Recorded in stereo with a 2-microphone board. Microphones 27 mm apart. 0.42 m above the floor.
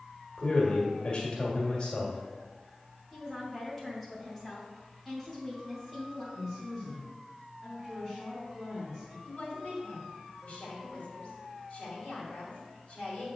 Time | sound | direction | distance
0.4 | a man speaking | 35° left (ahead or behind) | 1.6 m
3.1 | a woman speaking | 10° left (ahead or behind) | 3 m
6.3 | a woman speaking | 5° left (ahead or behind) | 3.5 m
9.2 | a woman speaking | 50° left (ahead or behind) | 2.5 m